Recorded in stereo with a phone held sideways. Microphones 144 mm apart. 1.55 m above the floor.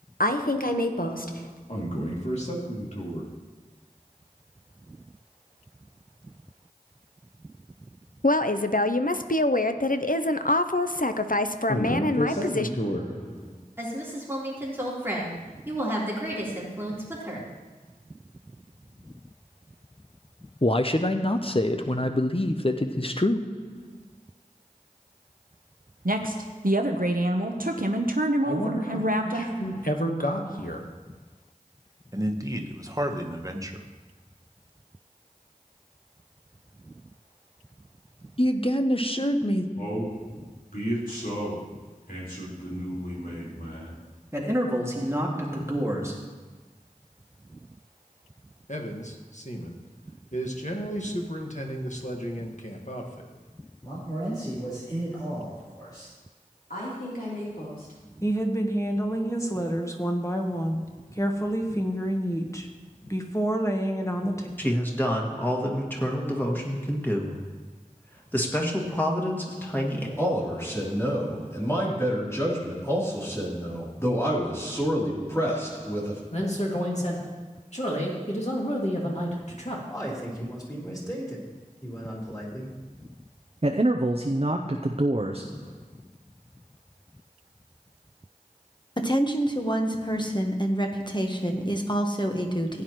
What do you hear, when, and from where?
0.2 s a woman speaking: 85° left, 1.1 m
1.7 s a man speaking: 50° left (ahead or behind), 2.5 m
8.2 s a woman speaking: 70° left (ahead or behind), 0.6 m
11.7 s a man speaking: 60° left (ahead or behind), 1.0 m
13.8 s a woman speaking: 15° right (ahead or behind), 3.5 m
20.6 s a man speaking: 40° left (ahead or behind), 0.5 m
26.1 s a woman speaking: 75° right (ahead or behind), 0.8 m
28.4 s a man speaking: 75° left (ahead or behind), 1.2 m
32.1 s a man speaking: 25° right (ahead or behind), 1.0 m
38.4 s a woman speaking: 40° left (ahead or behind), 0.8 m
39.8 s a man speaking: 80° left, 4 m
44.3 s a man speaking: 20° right (ahead or behind), 2 m
48.7 s a man speaking: 55° left (ahead or behind), 1.5 m
53.8 s a man speaking: 25° left (ahead or behind), 4.5 m
56.7 s a woman speaking: 85° left, 3.5 m
58.2 s a woman speaking: 20° left (ahead or behind), 1.3 m
64.6 s a man speaking: 15° left (ahead or behind), 1.8 m
70.2 s a man speaking: 20° left (ahead or behind), 3 m
76.3 s a man speaking: 50° left (ahead or behind), 2 m
79.9 s a man speaking: 25° left (ahead or behind), 3.5 m
83.6 s a man speaking: 45° right (ahead or behind), 0.5 m
89.0 s a woman speaking: 30° left (ahead or behind), 1.1 m